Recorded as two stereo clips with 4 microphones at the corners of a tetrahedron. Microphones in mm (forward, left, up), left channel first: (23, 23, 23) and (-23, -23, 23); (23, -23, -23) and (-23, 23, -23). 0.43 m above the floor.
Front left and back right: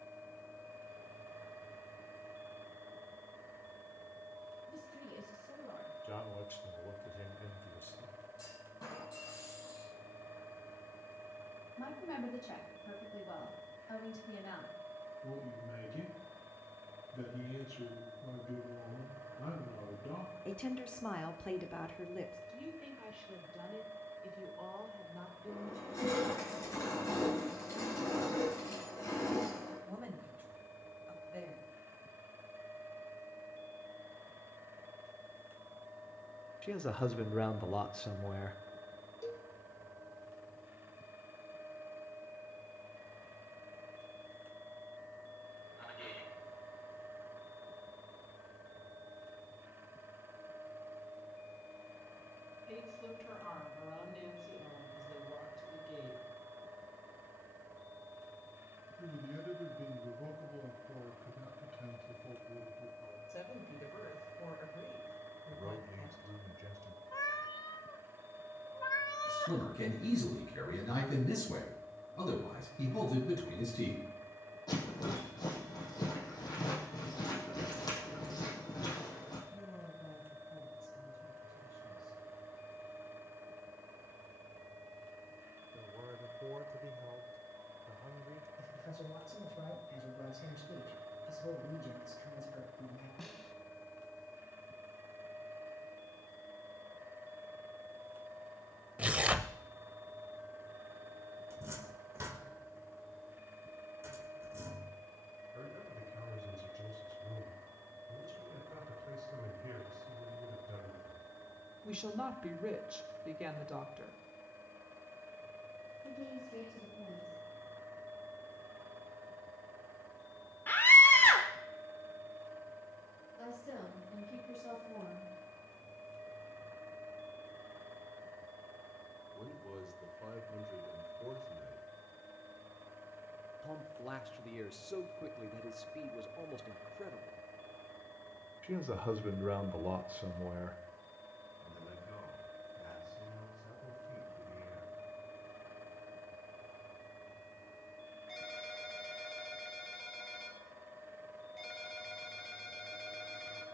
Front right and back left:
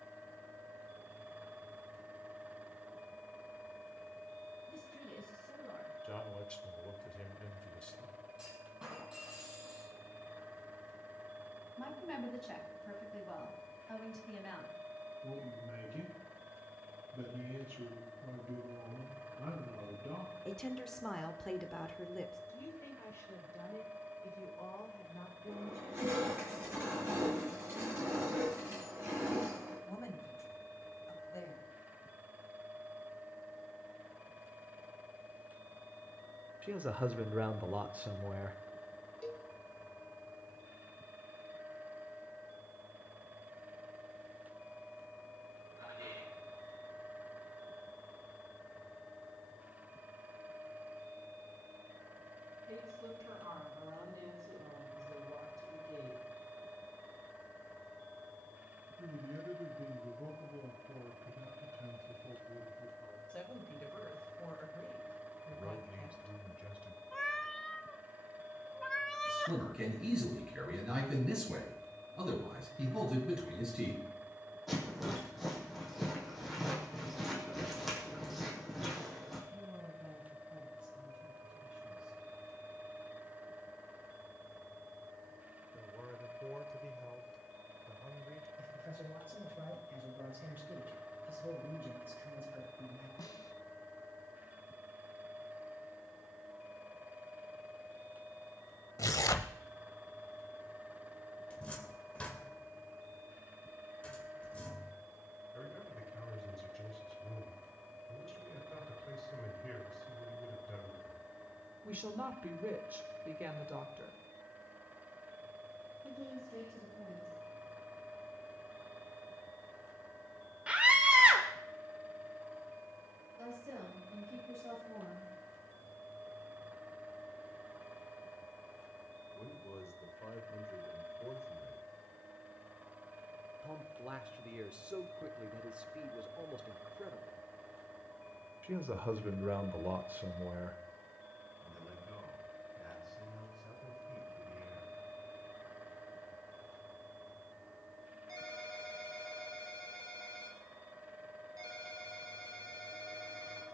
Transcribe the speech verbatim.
John Lexman looked at him enviously. Mike remembered the check perfectly well, owing to the amount. What would you make it? But he answered, my good woman, I'm not a doctor. A tender smile played about her lips. Do you think I should have done it if you all had not been... Woman control. Up there. She has a husband round the lot somewhere. Kate slipped her arm around Nancy Ellen as they walked to the gate. Really, the editor being revocable and poor could not contend for full political power. Seven feet of earth for a grave. The road leads through Majestic. A swimmer can easily carry a knife in this way. Otherwise, he holds it between his teeth. To be helped, the hungry. If Professor Watson is right, as regards Ham's speech, this whole region is transferred from the lab. I remember the counters in Sir Joseph's room. I wish we had thought to place them in here to see what he would have done with them. We shall not be rich, began the doctor. He came straight to the point. Lie still and keep yourself warm. When was the five hundred fourth night? Pump flashed through the air so quickly that his speed was almost incredible. She has a husband round the lot somewhere. And then let go. That sailed several feet through the air.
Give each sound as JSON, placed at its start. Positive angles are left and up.
{"t": 4.7, "sound": "a woman speaking", "azimuth_deg": 30, "distance_m": 3.5}
{"t": 6.0, "sound": "a man speaking", "azimuth_deg": 20, "distance_m": 1.5}
{"t": 8.4, "sound": "a clunk", "azimuth_deg": 60, "distance_m": 7.5}
{"t": 11.8, "sound": "a woman speaking", "azimuth_deg": 40, "distance_m": 3.0}
{"t": 15.2, "sound": "a man speaking", "azimuth_deg": 75, "distance_m": 6.5}
{"t": 20.4, "sound": "a woman speaking", "azimuth_deg": 20, "distance_m": 0.9}
{"t": 22.5, "sound": "a woman speaking", "azimuth_deg": -60, "distance_m": 1.9}
{"t": 25.5, "sound": "crushing", "azimuth_deg": 85, "distance_m": 6.5}
{"t": 29.9, "sound": "a woman speaking", "azimuth_deg": -75, "distance_m": 2.5}
{"t": 36.6, "sound": "a man speaking", "azimuth_deg": 105, "distance_m": 0.8}
{"t": 39.2, "sound": "a cowbell", "azimuth_deg": 25, "distance_m": 1.4}
{"t": 45.8, "sound": "a man speaking", "azimuth_deg": 115, "distance_m": 5.5}
{"t": 52.7, "sound": "a woman speaking", "azimuth_deg": 135, "distance_m": 4.0}
{"t": 59.0, "sound": "a man speaking", "azimuth_deg": 140, "distance_m": 3.0}
{"t": 63.3, "sound": "a woman speaking", "azimuth_deg": 20, "distance_m": 2.0}
{"t": 65.5, "sound": "a man speaking", "azimuth_deg": -160, "distance_m": 1.7}
{"t": 67.1, "sound": "a cat meowing", "azimuth_deg": 35, "distance_m": 0.6}
{"t": 69.2, "sound": "a man speaking", "azimuth_deg": 60, "distance_m": 7.5}
{"t": 74.7, "sound": "a rattle", "azimuth_deg": 50, "distance_m": 4.0}
{"t": 79.5, "sound": "a woman speaking", "azimuth_deg": 65, "distance_m": 8.0}
{"t": 85.7, "sound": "a man speaking", "azimuth_deg": -125, "distance_m": 1.1}
{"t": 88.6, "sound": "a man speaking", "azimuth_deg": 75, "distance_m": 6.0}
{"t": 93.2, "sound": "a snare drum", "azimuth_deg": -40, "distance_m": 1.1}
{"t": 99.0, "sound": "tearing paper", "azimuth_deg": -65, "distance_m": 0.9}
{"t": 101.5, "sound": "a cupboard door", "azimuth_deg": -110, "distance_m": 1.9}
{"t": 105.5, "sound": "a man speaking", "azimuth_deg": -130, "distance_m": 4.5}
{"t": 111.8, "sound": "a woman speaking", "azimuth_deg": 165, "distance_m": 1.1}
{"t": 116.0, "sound": "a woman speaking", "azimuth_deg": 90, "distance_m": 6.0}
{"t": 120.7, "sound": "a scream", "azimuth_deg": 80, "distance_m": 1.2}
{"t": 123.4, "sound": "a woman speaking", "azimuth_deg": 95, "distance_m": 7.5}
{"t": 129.3, "sound": "a man speaking", "azimuth_deg": -55, "distance_m": 1.4}
{"t": 133.6, "sound": "a man speaking", "azimuth_deg": 135, "distance_m": 0.7}
{"t": 138.6, "sound": "a man speaking", "azimuth_deg": 175, "distance_m": 1.0}
{"t": 141.6, "sound": "a man speaking", "azimuth_deg": 50, "distance_m": 5.5}
{"t": 148.3, "sound": "a ringtone", "azimuth_deg": 140, "distance_m": 4.0}